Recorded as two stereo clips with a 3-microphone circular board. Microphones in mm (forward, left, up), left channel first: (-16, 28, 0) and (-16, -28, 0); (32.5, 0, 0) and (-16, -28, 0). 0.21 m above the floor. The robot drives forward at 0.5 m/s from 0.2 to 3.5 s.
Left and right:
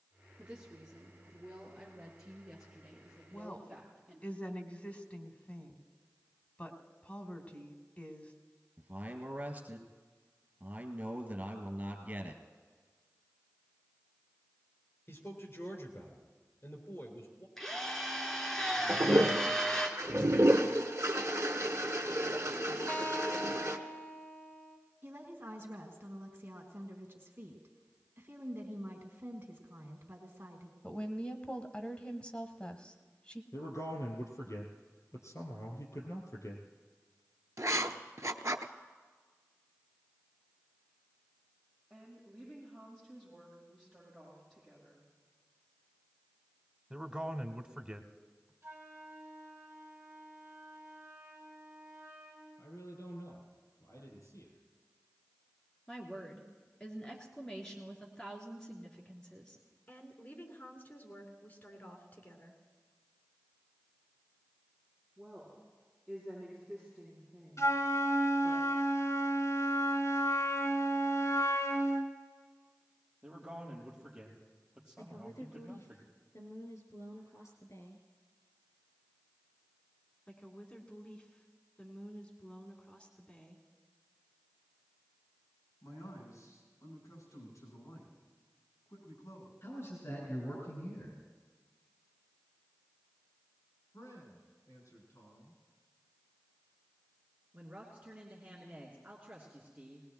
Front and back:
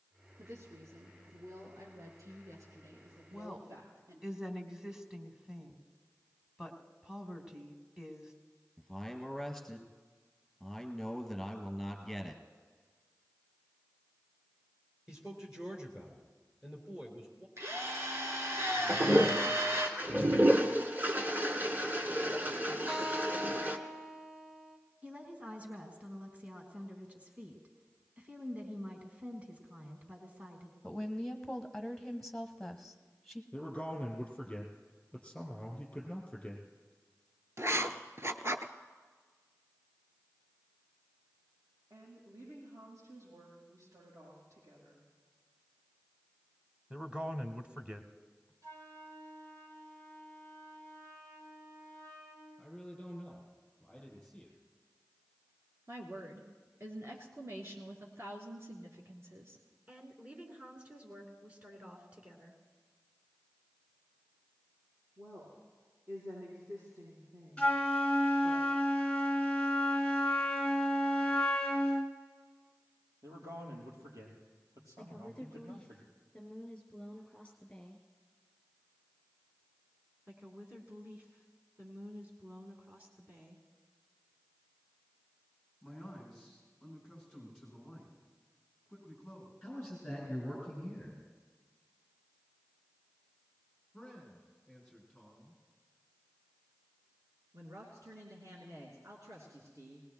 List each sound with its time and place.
0.4 s a woman speaking: 165° right, 3.5 m; by 4.3 s 170° right, 5 m
3.3 s a woman speaking: 130° left, 1.5 m; by 8.3 s 135° left, 1.5 m
8.8 s a man speaking: 60° right, 1.8 m
15.1 s a man speaking: 135° left, 3.5 m
17.6 s a drill: 175° left, 2.5 m
18.9 s a toilet flushing: 100° right, 1.1 m
22.9 s a guitar: 135° left, 1.4 m
25.0 s a woman speaking: 100° right, 1.8 m
30.8 s a woman speaking: 105° left, 1.1 m
33.5 s a man speaking: 100° left, 3.5 m
37.6 s writing: 115° right, 0.7 m
41.9 s a woman speaking: straight behind, 9.5 m
46.9 s a man speaking: 115° right, 1.0 m
48.6 s a flute: 130° right, 3 m
52.6 s a man speaking: 105° left, 6 m
55.9 s a woman speaking: 170° left, 3 m
59.9 s a woman speaking: 145° left, 3 m
65.2 s a woman speaking: straight behind, 7 m
67.6 s a flute: 100° left, 1.9 m
73.2 s a man speaking: 165° right, 4.5 m
75.0 s a woman speaking: 100° left, 4 m
80.3 s a woman speaking: 160° left, 2 m
85.8 s a man speaking: 115° left, 9 m
89.6 s a man speaking: 120° left, 3 m
93.9 s a man speaking: 110° left, 6.5 m
97.5 s a man speaking: 150° right, 2.5 m